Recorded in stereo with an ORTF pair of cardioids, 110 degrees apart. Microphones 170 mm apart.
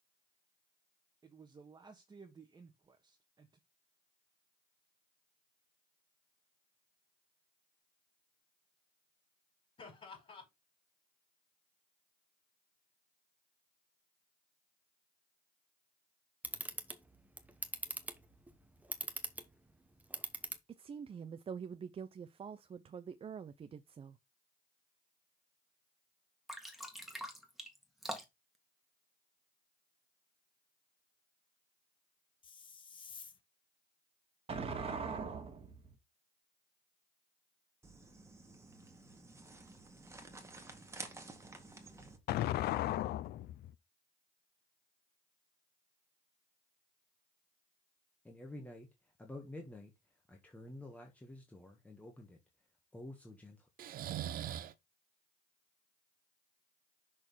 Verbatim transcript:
It was the last day of the inquest, and t- It seemed to him as though he would be guilty of falsehood toward the Earl if he did so. And every night, about midnight, I turned the latch of his door and opened it, oh so gently.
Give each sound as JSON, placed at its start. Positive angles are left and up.
{"t": 1.2, "sound": "a man speaking", "azimuth_deg": -25, "distance_m": 1.4}
{"t": 9.8, "sound": "laughter", "azimuth_deg": 35, "distance_m": 4.5}
{"t": 16.4, "sound": "a camera shutter", "azimuth_deg": -10, "distance_m": 1.1}
{"t": 20.7, "sound": "a woman speaking", "azimuth_deg": -35, "distance_m": 0.6}
{"t": 26.5, "sound": "dripping", "azimuth_deg": 0, "distance_m": 1.9}
{"t": 32.4, "sound": "a hiss", "azimuth_deg": 30, "distance_m": 0.9}
{"t": 34.5, "sound": "an explosion", "azimuth_deg": -35, "distance_m": 2.0}
{"t": 37.8, "sound": "crumpling", "azimuth_deg": -15, "distance_m": 1.8}
{"t": 42.3, "sound": "an explosion", "azimuth_deg": 70, "distance_m": 0.5}
{"t": 48.2, "sound": "a man speaking", "azimuth_deg": 10, "distance_m": 1.5}
{"t": 53.8, "sound": "snoring", "azimuth_deg": -60, "distance_m": 0.7}